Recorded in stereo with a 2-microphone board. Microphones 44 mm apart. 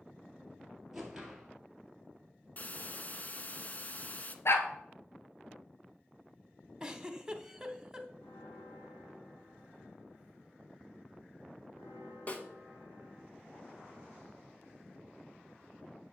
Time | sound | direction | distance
0.9 | a whoosh | 5° right (ahead or behind) | 1.9 m
2.6 | a hiss | 35° left (ahead or behind) | 0.6 m
4.5 | a dog barking | 75° left (ahead or behind) | 1.0 m
6.8 | a giggle | 15° right (ahead or behind) | 0.8 m
8.2 | a bell | 60° left (ahead or behind) | 3 m
12.3 | a snare drum | 35° left (ahead or behind) | 1.1 m